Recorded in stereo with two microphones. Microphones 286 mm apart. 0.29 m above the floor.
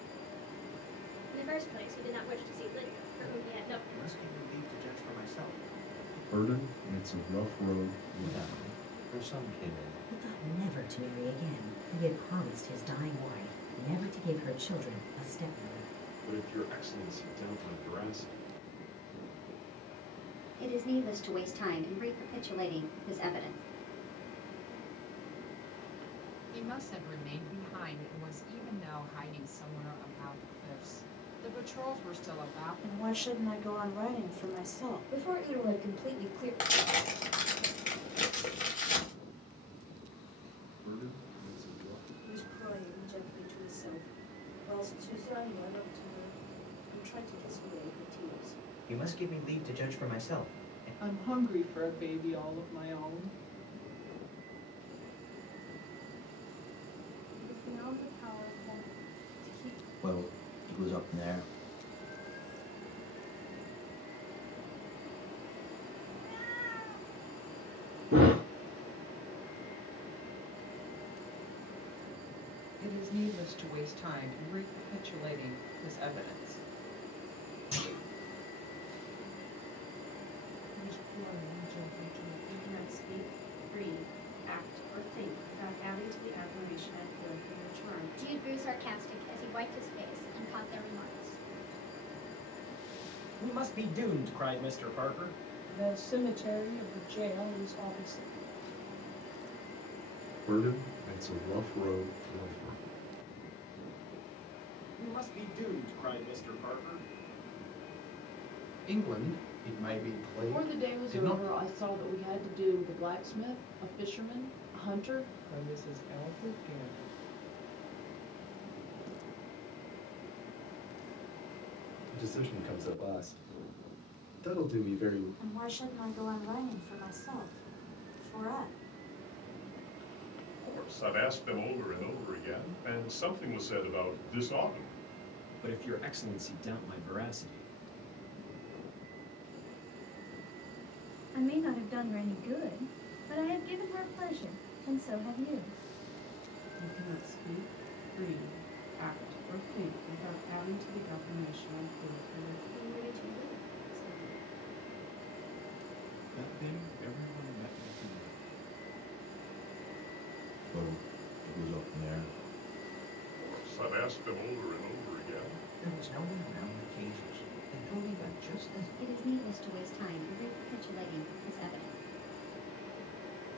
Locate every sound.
1.3 s a woman speaking: 15° left (ahead or behind), 1.3 m
3.9 s a man speaking: 20° right (ahead or behind), 1.6 m
6.3 s a man speaking: 20° left (ahead or behind), 0.9 m
8.2 s a man speaking: centre (ahead or behind), 1.2 m
10.1 s a woman speaking: 35° right (ahead or behind), 1.4 m
16.3 s a man speaking: 25° left (ahead or behind), 1.2 m
20.6 s a woman speaking: 30° left (ahead or behind), 1.7 m
26.5 s a woman speaking: centre (ahead or behind), 1.0 m
32.8 s a woman speaking: centre (ahead or behind), 1.3 m
35.1 s a woman speaking: 20° right (ahead or behind), 1.0 m
36.6 s tearing paper: 30° left (ahead or behind), 0.6 m
40.8 s a man speaking: 25° right (ahead or behind), 1.6 m
42.2 s a woman speaking: 25° left (ahead or behind), 1.1 m
48.9 s a man speaking: 25° left (ahead or behind), 1.2 m
51.0 s a woman speaking: 5° left (ahead or behind), 1.2 m
57.4 s a woman speaking: 15° left (ahead or behind), 1.2 m
60.0 s a man speaking: 15° left (ahead or behind), 0.9 m
66.1 s a cat meowing: 20° left (ahead or behind), 0.7 m
68.1 s a thud: 50° right (ahead or behind), 0.8 m
72.8 s a woman speaking: 20° right (ahead or behind), 1.0 m
77.7 s a clunk: 20° left (ahead or behind), 1.4 m
80.8 s a woman speaking: 25° right (ahead or behind), 1.8 m
82.5 s a woman speaking: 30° left (ahead or behind), 1.2 m
88.2 s a woman speaking: 10° right (ahead or behind), 0.9 m
93.4 s a man speaking: 10° right (ahead or behind), 1.1 m
95.8 s a woman speaking: 10° left (ahead or behind), 0.9 m
100.5 s a man speaking: 20° right (ahead or behind), 1.1 m
105.0 s a man speaking: 30° left (ahead or behind), 1.7 m
108.9 s a man speaking: 5° right (ahead or behind), 1.1 m
110.4 s a woman speaking: 25° right (ahead or behind), 1.6 m
115.5 s a woman speaking: 25° left (ahead or behind), 1.7 m
122.1 s a man speaking: 25° left (ahead or behind), 1.2 m
125.4 s a woman speaking: 20° left (ahead or behind), 1.5 m
130.6 s a man speaking: 35° left (ahead or behind), 1.2 m
135.6 s a man speaking: 20° right (ahead or behind), 1.8 m
141.3 s a woman speaking: 5° right (ahead or behind), 0.9 m
146.8 s a woman speaking: 20° right (ahead or behind), 0.9 m
152.7 s a woman speaking: 30° right (ahead or behind), 1.3 m
156.3 s a man speaking: 15° left (ahead or behind), 0.9 m
160.7 s a man speaking: 25° right (ahead or behind), 0.9 m
163.4 s a man speaking: 25° right (ahead or behind), 1.5 m
165.8 s a man speaking: 10° left (ahead or behind), 1.3 m
169.0 s a woman speaking: 20° left (ahead or behind), 0.9 m